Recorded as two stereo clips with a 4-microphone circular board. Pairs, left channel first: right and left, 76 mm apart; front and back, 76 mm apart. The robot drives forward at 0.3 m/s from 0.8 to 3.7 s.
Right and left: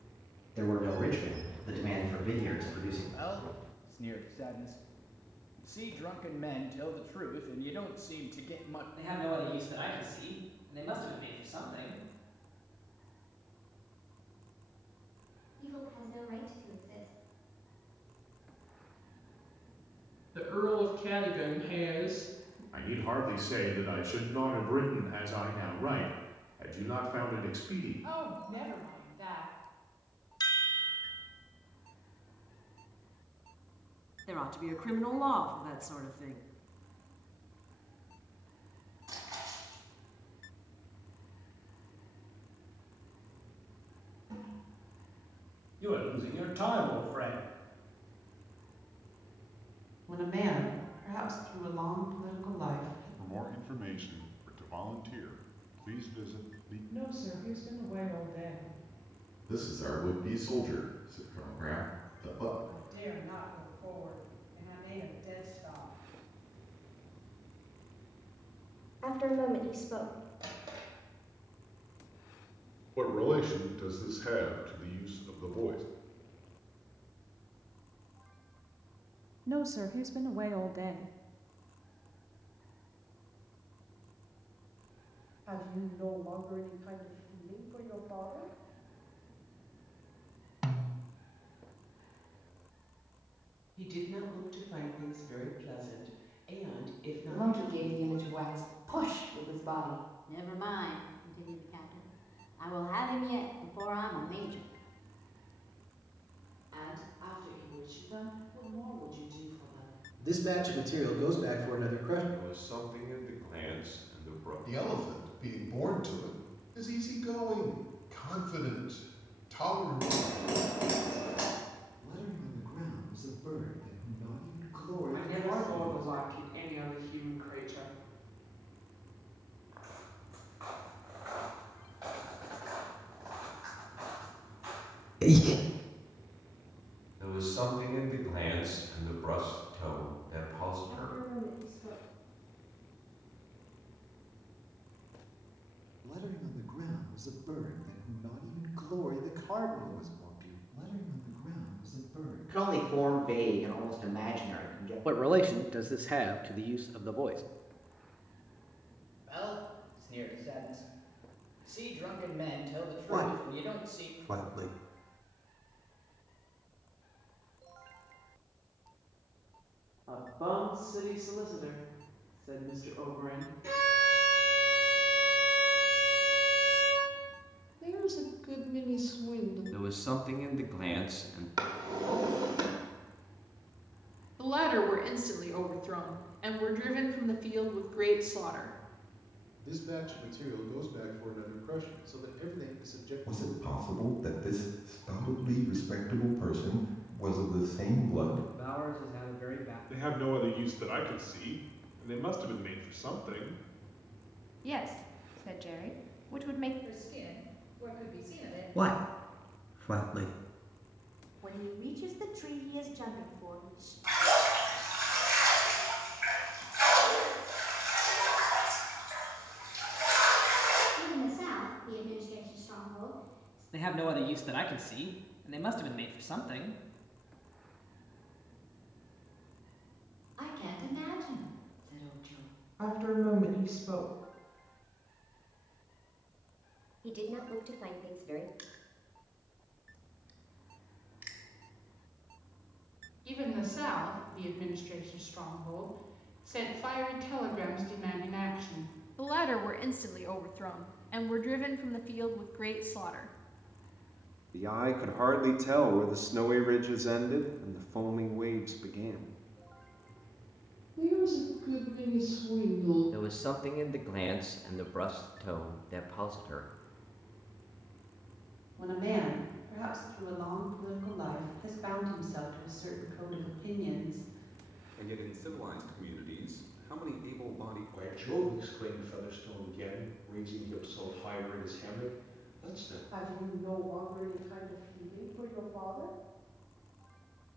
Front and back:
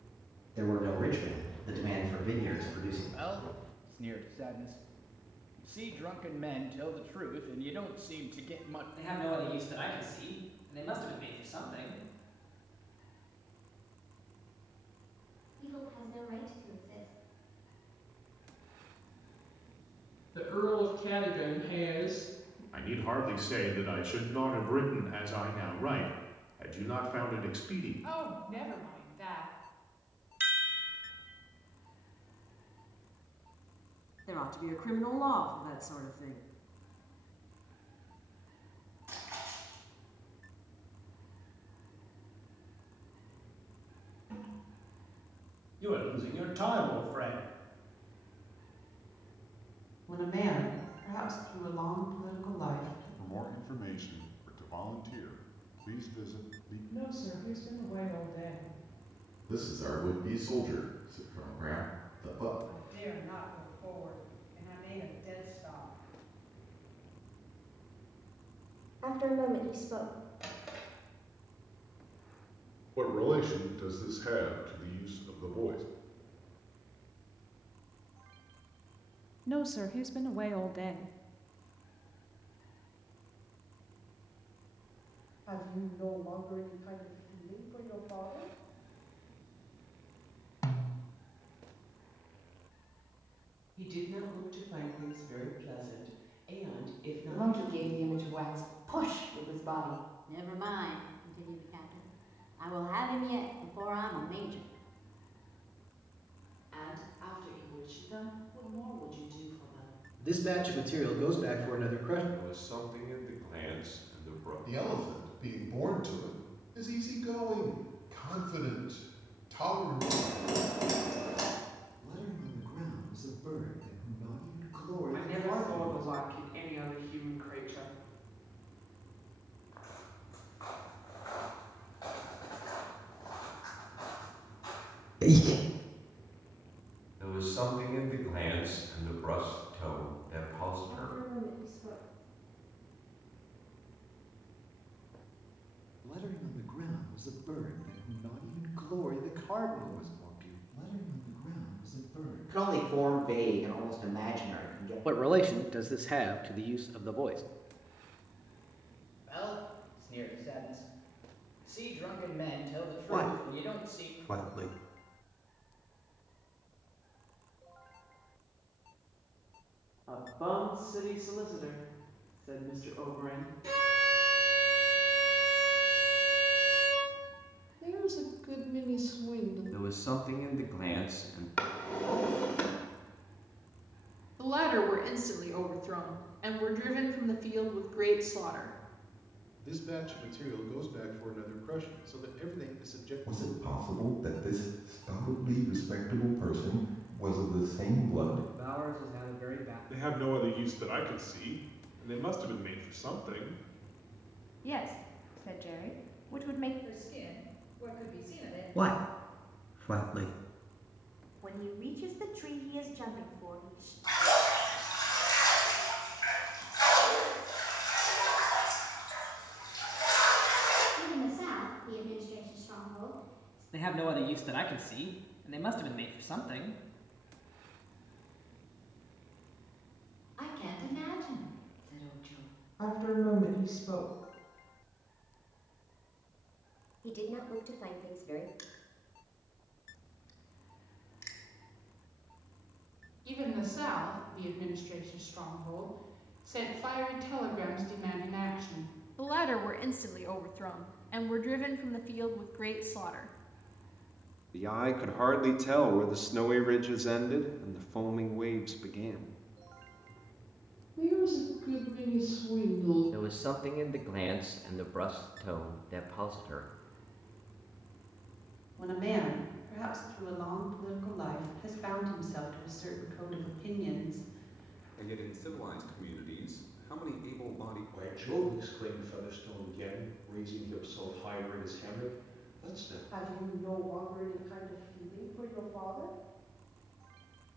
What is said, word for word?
There were no rich men. The demand for vineyards producing... Well, sneered Sadness. See drunken men tell the truth, and you don't seem to get much... They have no other use that I can see, and they must have been made for something. Evil has no right to exist. The Earl of Cadogan has... I need hardly say that I should not have written as I now write, had you not found it expedient. Oh, never mind that. There ought to be a criminal law for that sort of thing. You are losing your time, old friend. When a man, perhaps through a long political life... For more information or to volunteer, please visit the... No, sir, he's been away all day. This is our would-be soldier, said Colonel Graham. The buck. I dare not go forward, and I made a dead stop. After a moment, he spoke. What relation does this have to the use of the voice? No, sir, he's been away all day. Have you no longer any kind of feeling for your father? He did not look to find things very pleasant, and if not... Lumter gave the image of wax a push with his body. Never mind, continued the captain. I will have him yet before I'm a major. And after he wished them, what more would you do for them? This batch of material goes back for another crush. There was something in the glance and the brush. The elephant, being born to it, is easygoing, confident, tolerant. Fluttering on the ground was a bird that knew not even glory. I never saw the like in any other human creature. There was something in the glance and the brusque tone that puzzled her. Fluttering on the ground was a bird that knew not even glory. The cardinal was more beautiful. Fluttering on the ground was a bird. It can only form vague and almost imaginary. What relation does this have to the use of the voice? Well, sneered Sadness. See drunken men tell the truth, what? And you don't seem... Quietly. A bum city solicitor, said Mister Oberon. There's a good many swindles. There was something in the glance and... The latter were instantly overthrown, and were driven from the field with great slaughter. This batch of material goes back for another crushing, so that everything is subject... Was it possible that this stolidly respectable person was of the same blood? Bowers has had a very bad... They have no other use that I could see, and they must have been made for something. Yes, said Jerry, which would make... The skin, what could be seen of it? What? Flatly. When he reaches the tree he is jumping for, he... In the south, the administration stronghold. They have no other use that I can see, and they must have been made for something. I can't imagine, said Ocho. After a moment he spoke. He did not look to find things very... Even the South, the administration's stronghold, sent fiery telegrams demanding action. The latter were instantly overthrown, and were driven from the field with great slaughter. The eye could hardly tell where the snowy ridges ended and the foaming waves began. There was a good many swindles. There was something in the glance and the brusque tone that puzzled her. When a man, perhaps through a long political life, has bound himself to a certain code of opinions. And yet in civilized communities, how many able-bodied... Quiet, Joe, exclaimed Featherstone again, raising himself higher in his hammock. That's it. Have you no longer any kind of feeling for your father?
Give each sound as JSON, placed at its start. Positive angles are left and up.
{"t": 0.6, "sound": "a man speaking", "azimuth_deg": -175, "distance_m": 3.5}
{"t": 3.1, "sound": "a man speaking", "azimuth_deg": -100, "distance_m": 0.6}
{"t": 9.0, "sound": "a man speaking", "azimuth_deg": 85, "distance_m": 3.5}
{"t": 15.6, "sound": "a woman speaking", "azimuth_deg": 150, "distance_m": 4.5}
{"t": 20.4, "sound": "a woman speaking", "azimuth_deg": 35, "distance_m": 3.0}
{"t": 22.7, "sound": "a man speaking", "azimuth_deg": 105, "distance_m": 1.9}
{"t": 28.0, "sound": "a woman speaking", "azimuth_deg": 95, "distance_m": 1.9}
{"t": 30.4, "sound": "a chime", "azimuth_deg": -120, "distance_m": 0.6}
{"t": 34.3, "sound": "a woman speaking", "azimuth_deg": 5, "distance_m": 1.0}
{"t": 39.1, "sound": "a splash", "azimuth_deg": 125, "distance_m": 2.0}
{"t": 44.3, "sound": "a toilet flushing", "azimuth_deg": 115, "distance_m": 1.8}
{"t": 45.8, "sound": "a man speaking", "azimuth_deg": 150, "distance_m": 3.0}
{"t": 50.1, "sound": "a woman speaking", "azimuth_deg": 40, "distance_m": 2.5}
{"t": 53.2, "sound": "a man speaking", "azimuth_deg": 20, "distance_m": 1.1}
{"t": 56.9, "sound": "a woman speaking", "azimuth_deg": 25, "distance_m": 2.5}
{"t": 59.5, "sound": "a man speaking", "azimuth_deg": 175, "distance_m": 3.5}
{"t": 62.7, "sound": "a woman speaking", "azimuth_deg": 115, "distance_m": 4.0}
{"t": 69.0, "sound": "a woman speaking", "azimuth_deg": -175, "distance_m": 2.0}
{"t": 70.4, "sound": "a drawer", "azimuth_deg": 95, "distance_m": 2.0}
{"t": 73.0, "sound": "a man speaking", "azimuth_deg": 170, "distance_m": 2.0}
{"t": 79.5, "sound": "a woman speaking", "azimuth_deg": 85, "distance_m": 0.7}
{"t": 85.5, "sound": "a woman speaking", "azimuth_deg": 45, "distance_m": 2.5}
{"t": 90.6, "sound": "a snare drum", "azimuth_deg": 5, "distance_m": 0.7}
{"t": 93.8, "sound": "a woman speaking", "azimuth_deg": -175, "distance_m": 5.0}
{"t": 97.3, "sound": "a woman speaking", "azimuth_deg": 140, "distance_m": 2.5}
{"t": 100.3, "sound": "a woman speaking", "azimuth_deg": -145, "distance_m": 1.6}
{"t": 106.7, "sound": "a woman speaking", "azimuth_deg": 80, "distance_m": 2.0}
{"t": 110.2, "sound": "a man speaking", "azimuth_deg": 110, "distance_m": 1.7}
{"t": 112.3, "sound": "a man speaking", "azimuth_deg": 155, "distance_m": 1.9}
{"t": 114.7, "sound": "a man speaking", "azimuth_deg": -170, "distance_m": 3.0}
{"t": 120.0, "sound": "typing on a keyboard", "azimuth_deg": 155, "distance_m": 3.0}
{"t": 122.0, "sound": "a man speaking", "azimuth_deg": 150, "distance_m": 2.5}
{"t": 125.1, "sound": "a woman speaking", "azimuth_deg": 120, "distance_m": 2.5}
{"t": 129.7, "sound": "footsteps", "azimuth_deg": 50, "distance_m": 1.9}
{"t": 135.2, "sound": "breathing", "azimuth_deg": 175, "distance_m": 1.3}
{"t": 137.2, "sound": "a man speaking", "azimuth_deg": 120, "distance_m": 3.5}
{"t": 140.9, "sound": "a woman speaking", "azimuth_deg": -155, "distance_m": 4.0}
{"t": 146.0, "sound": "a man speaking", "azimuth_deg": 115, "distance_m": 1.4}
{"t": 150.7, "sound": "a man speaking", "azimuth_deg": 50, "distance_m": 3.5}
{"t": 152.5, "sound": "a man speaking", "azimuth_deg": 170, "distance_m": 2.0}
{"t": 155.1, "sound": "a man speaking", "azimuth_deg": 125, "distance_m": 0.6}
{"t": 159.3, "sound": "a man speaking", "azimuth_deg": 55, "distance_m": 3.0}
{"t": 163.1, "sound": "a man speaking", "azimuth_deg": 75, "distance_m": 1.1}
{"t": 170.1, "sound": "a woman speaking", "azimuth_deg": 115, "distance_m": 1.4}
{"t": 173.6, "sound": "a violin", "azimuth_deg": 145, "distance_m": 3.5}
{"t": 177.8, "sound": "a woman speaking", "azimuth_deg": -175, "distance_m": 1.4}
{"t": 179.7, "sound": "a man speaking", "azimuth_deg": 5, "distance_m": 1.0}
{"t": 181.6, "sound": "a drawer", "azimuth_deg": 70, "distance_m": 1.1}
{"t": 184.4, "sound": "a woman speaking", "azimuth_deg": 160, "distance_m": 1.3}
{"t": 189.6, "sound": "a man speaking", "azimuth_deg": 100, "distance_m": 1.7}
{"t": 193.3, "sound": "a man speaking", "azimuth_deg": -175, "distance_m": 2.5}
{"t": 198.6, "sound": "a man speaking", "azimuth_deg": -150, "distance_m": 1.0}
{"t": 199.9, "sound": "a man speaking", "azimuth_deg": 155, "distance_m": 1.7}
{"t": 204.6, "sound": "a woman speaking", "azimuth_deg": 5, "distance_m": 1.0}
{"t": 206.8, "sound": "a woman speaking", "azimuth_deg": 65, "distance_m": 3.5}
{"t": 208.8, "sound": "a man speaking", "azimuth_deg": -40, "distance_m": 1.1}
{"t": 211.4, "sound": "a woman speaking", "azimuth_deg": 125, "distance_m": 1.5}
{"t": 214.0, "sound": "a splash", "azimuth_deg": 40, "distance_m": 2.0}
{"t": 221.0, "sound": "a woman speaking", "azimuth_deg": 170, "distance_m": 2.5}
{"t": 223.7, "sound": "a man speaking", "azimuth_deg": -30, "distance_m": 0.8}
{"t": 230.4, "sound": "a woman speaking", "azimuth_deg": 70, "distance_m": 3.0}
{"t": 232.8, "sound": "a woman speaking", "azimuth_deg": 30, "distance_m": 2.5}
{"t": 237.0, "sound": "a woman speaking", "azimuth_deg": 35, "distance_m": 1.1}
{"t": 238.6, "sound": "crushing", "azimuth_deg": 30, "distance_m": 1.0}
{"t": 243.2, "sound": "a woman speaking", "azimuth_deg": 170, "distance_m": 2.0}
{"t": 249.2, "sound": "a woman speaking", "azimuth_deg": -45, "distance_m": 0.6}
{"t": 254.5, "sound": "a man speaking", "azimuth_deg": 95, "distance_m": 0.8}
{"t": 261.0, "sound": "a woman speaking", "azimuth_deg": 100, "distance_m": 1.7}
{"t": 263.1, "sound": "a man speaking", "azimuth_deg": -140, "distance_m": 0.6}
{"t": 268.8, "sound": "a woman speaking", "azimuth_deg": 85, "distance_m": 3.0}
{"t": 275.0, "sound": "a man speaking", "azimuth_deg": 45, "distance_m": 1.3}
{"t": 277.9, "sound": "a man speaking", "azimuth_deg": 165, "distance_m": 3.0}
{"t": 283.1, "sound": "a woman speaking", "azimuth_deg": 85, "distance_m": 3.5}